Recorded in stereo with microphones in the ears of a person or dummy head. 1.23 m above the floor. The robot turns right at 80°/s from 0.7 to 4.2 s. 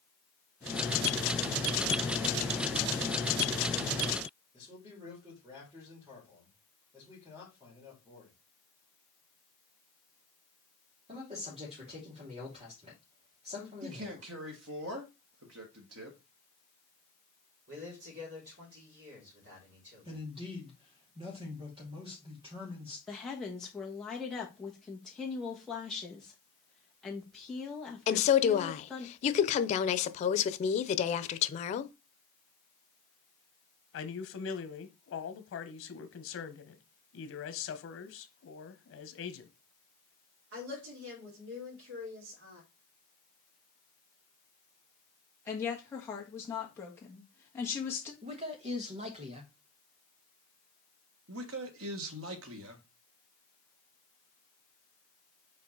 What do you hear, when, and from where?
4.5 s a man speaking: 15° right (ahead or behind), 3 m
11.1 s a man speaking: 35° right (ahead or behind), 3 m
13.8 s a man speaking: 85° right, 1.4 m
17.7 s a man speaking: 60° right (ahead or behind), 3.5 m
20.1 s a man speaking: 25° right (ahead or behind), 2.5 m
23.1 s a woman speaking: 5° left (ahead or behind), 1.7 m
28.1 s a woman speaking: 35° left (ahead or behind), 0.7 m
33.9 s a man speaking: 65° left (ahead or behind), 1.3 m
40.5 s a woman speaking: 65° right (ahead or behind), 2.5 m
45.5 s a woman speaking: 15° left (ahead or behind), 1.7 m
48.2 s a man speaking: 35° right (ahead or behind), 1.2 m
51.3 s a man speaking: 75° right (ahead or behind), 1.2 m